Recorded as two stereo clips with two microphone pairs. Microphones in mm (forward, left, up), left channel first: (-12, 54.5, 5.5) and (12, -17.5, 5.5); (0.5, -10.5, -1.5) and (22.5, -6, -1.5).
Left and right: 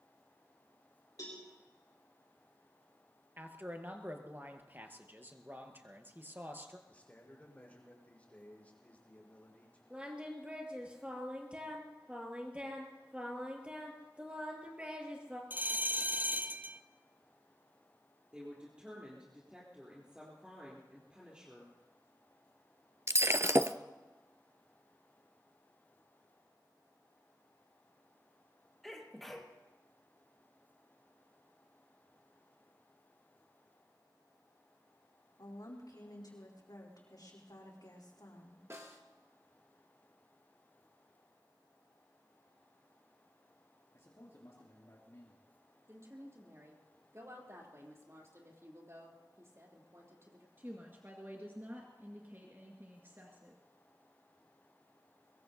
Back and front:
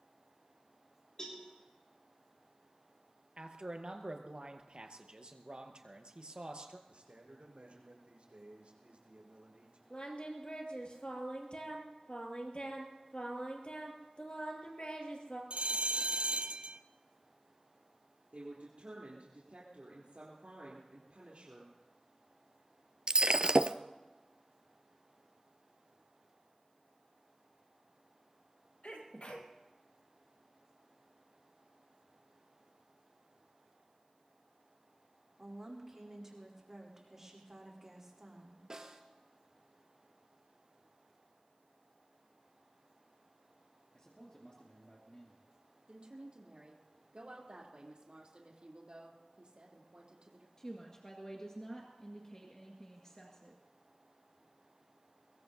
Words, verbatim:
After a number of blind passages and wrong turns, he saw a str- The standard of measurement these days is the ability to... London Bridge is falling down, falling down, falling down. The London Bridge is falling... They were determined to detect her in some crime and punish her. A lump came into her throat as she thought of Gaston. I suppose it must have been about me. Then turning to Mary, "Go out that way, Miss Marston, if you will go," he said, and pointed to the... Too much, by the way, does not indicate anything excessive.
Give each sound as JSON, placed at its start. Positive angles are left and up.
{"t": 1.2, "sound": "a cowbell", "azimuth_deg": 140, "distance_m": 5.5}
{"t": 3.4, "sound": "a man speaking", "azimuth_deg": -15, "distance_m": 1.9}
{"t": 6.9, "sound": "a man speaking", "azimuth_deg": 35, "distance_m": 5.5}
{"t": 9.9, "sound": "singing", "azimuth_deg": -145, "distance_m": 2.5}
{"t": 15.5, "sound": "a bell", "azimuth_deg": -5, "distance_m": 0.7}
{"t": 18.3, "sound": "a woman speaking", "azimuth_deg": 5, "distance_m": 3.5}
{"t": 23.1, "sound": "breaking glass", "azimuth_deg": -30, "distance_m": 0.5}
{"t": 28.8, "sound": "a sneeze", "azimuth_deg": -165, "distance_m": 3.0}
{"t": 35.4, "sound": "a woman speaking", "azimuth_deg": 85, "distance_m": 5.5}
{"t": 38.7, "sound": "a snare drum", "azimuth_deg": -35, "distance_m": 2.0}
{"t": 43.9, "sound": "a man speaking", "azimuth_deg": 145, "distance_m": 2.5}
{"t": 45.9, "sound": "a woman speaking", "azimuth_deg": -25, "distance_m": 3.5}
{"t": 50.6, "sound": "a woman speaking", "azimuth_deg": -115, "distance_m": 1.9}